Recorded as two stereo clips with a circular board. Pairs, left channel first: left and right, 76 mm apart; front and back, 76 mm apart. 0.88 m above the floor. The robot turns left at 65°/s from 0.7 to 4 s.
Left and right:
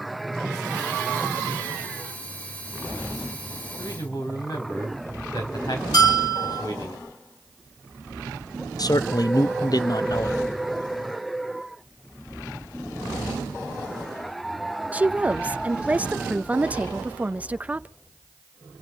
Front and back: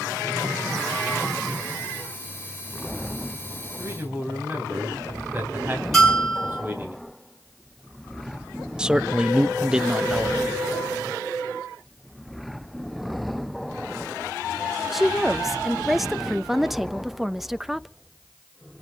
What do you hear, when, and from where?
3.8 s a man speaking: 130° left, 4.5 m; by 6.9 s 115° left, 4.5 m
5.9 s a bell: 85° left, 6.5 m
8.8 s a man speaking: 100° left, 0.5 m
14.9 s a woman speaking: 100° right, 0.6 m